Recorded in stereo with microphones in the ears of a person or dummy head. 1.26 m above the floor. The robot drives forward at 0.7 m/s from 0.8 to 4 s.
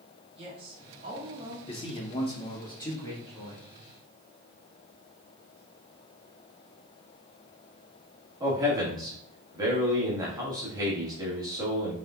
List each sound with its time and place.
0.3 s a woman speaking: 30° right (ahead or behind), 2.5 m; by 1.6 s 40° right (ahead or behind), 2 m
1.7 s a man speaking: 30° left (ahead or behind), 1.0 m; by 3.6 s 15° left (ahead or behind), 2.5 m
8.4 s a man speaking: 25° right (ahead or behind), 1.8 m